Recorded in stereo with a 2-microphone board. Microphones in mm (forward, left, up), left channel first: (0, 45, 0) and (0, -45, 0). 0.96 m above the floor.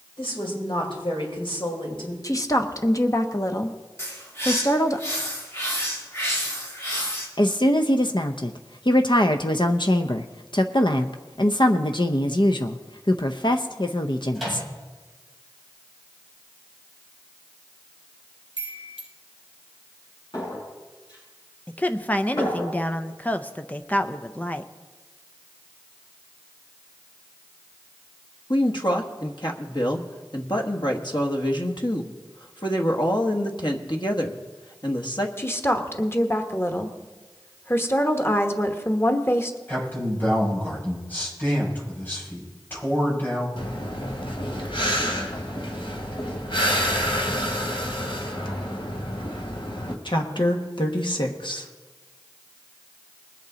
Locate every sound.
0.2 s a woman speaking: 65° left (ahead or behind), 6 m
2.2 s a woman speaking: 40° left (ahead or behind), 0.9 m
4.0 s a bird: 30° left (ahead or behind), 3 m
7.4 s a woman speaking: 60° left (ahead or behind), 0.6 m
14.3 s a microwave: centre (ahead or behind), 6 m
18.6 s a chime: 70° left (ahead or behind), 2 m
20.3 s a clink: 50° left (ahead or behind), 6 m
21.7 s a woman speaking: 15° left (ahead or behind), 0.6 m
28.5 s a woman speaking: 55° left (ahead or behind), 1.3 m
35.4 s a woman speaking: 25° left (ahead or behind), 1.2 m
39.7 s a man speaking: 20° left (ahead or behind), 6 m
43.6 s breathing: 70° left (ahead or behind), 1.7 m
50.0 s a woman speaking: 60° left (ahead or behind), 1.5 m